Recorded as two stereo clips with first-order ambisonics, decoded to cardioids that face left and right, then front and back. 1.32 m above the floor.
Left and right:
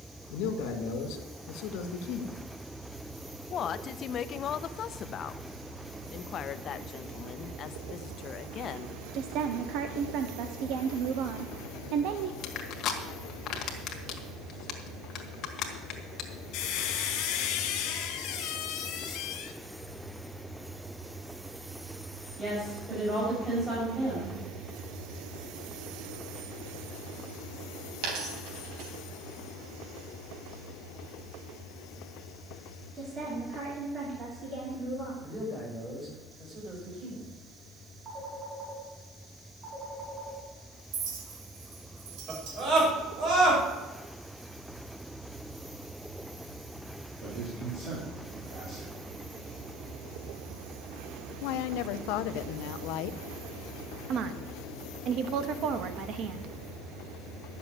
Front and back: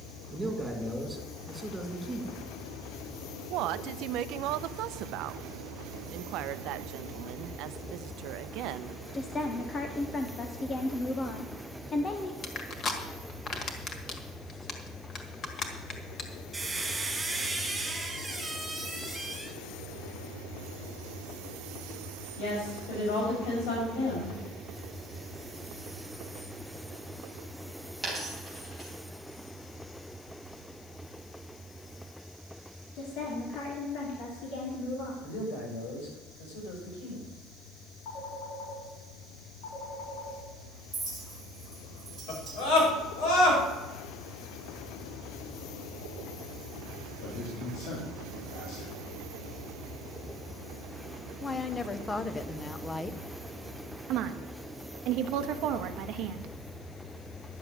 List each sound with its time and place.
0.3 s a man speaking: 100° left, 2 m
3.5 s a woman speaking: 145° left, 0.6 m
9.1 s a woman speaking: 70° right, 0.8 m
12.4 s crushing: 55° left, 1.5 m
16.5 s a squeak: 105° left, 2 m
22.4 s a woman speaking: 10° right, 6 m
28.0 s a dropped coin: 95° right, 3.5 m
33.0 s a woman speaking: 25° right, 3 m
35.2 s a man speaking: 15° right, 6.5 m
38.0 s a phone ringing: 20° right, 6.5 m
40.9 s a clink: 110° right, 2.5 m
42.3 s a scream: 40° right, 5.5 m
47.2 s a man speaking: 40° right, 4 m
51.4 s a woman speaking: 75° left, 0.7 m
54.1 s a woman speaking: 140° right, 1.1 m